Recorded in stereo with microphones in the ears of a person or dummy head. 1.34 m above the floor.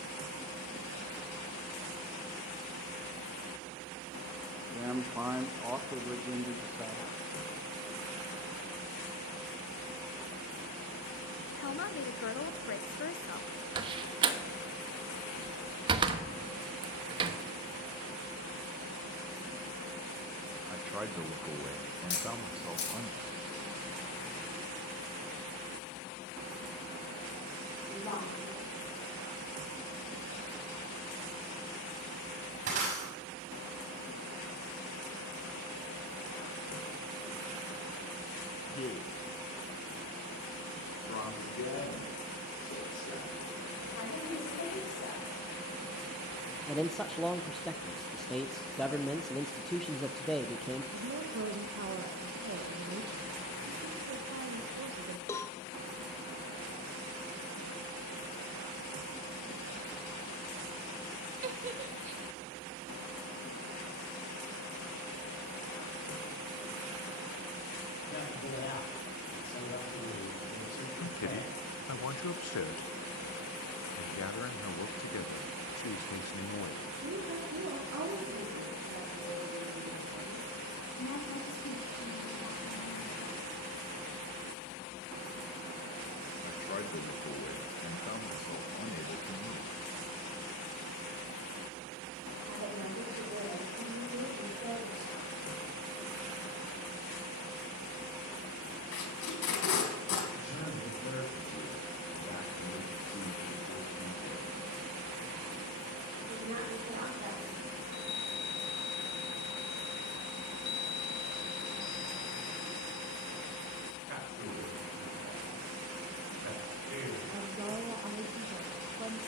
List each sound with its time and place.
4.7 s a man speaking: 10° right (ahead or behind), 1.1 m
11.6 s a woman speaking: 60° left (ahead or behind), 0.7 m
13.8 s a door slam: 25° right (ahead or behind), 1.0 m
20.7 s a man speaking: 5° right (ahead or behind), 0.9 m
22.1 s a camera shutter: 30° left (ahead or behind), 6.5 m
27.9 s a woman speaking: 25° left (ahead or behind), 5 m
32.7 s breaking glass: 45° right (ahead or behind), 6 m
38.6 s a man speaking: 35° left (ahead or behind), 0.8 m
41.1 s a man speaking: 65° left (ahead or behind), 3.5 m
43.9 s a woman speaking: 75° left (ahead or behind), 6.5 m
46.7 s a man speaking: centre (ahead or behind), 0.5 m
50.9 s a woman speaking: 55° right (ahead or behind), 1.1 m
55.3 s a cowbell: 15° left (ahead or behind), 0.9 m
61.4 s a giggle: 40° right (ahead or behind), 1.3 m
68.1 s a man speaking: 50° left (ahead or behind), 3.5 m
71.0 s a man speaking: 80° left, 0.8 m
76.9 s a woman speaking: 60° right (ahead or behind), 4 m
81.0 s a woman speaking: 70° left (ahead or behind), 3 m
86.4 s a man speaking: 45° left (ahead or behind), 1.2 m
92.5 s a woman speaking: 60° right (ahead or behind), 4.5 m
98.9 s tape being pulled: 75° left (ahead or behind), 3.5 m
100.3 s a man speaking: 40° left (ahead or behind), 2 m
106.2 s a woman speaking: 40° right (ahead or behind), 5.5 m
107.8 s a chime: 25° left (ahead or behind), 0.7 m
114.1 s a man speaking: 55° right (ahead or behind), 7 m
117.3 s a woman speaking: 20° right (ahead or behind), 1.7 m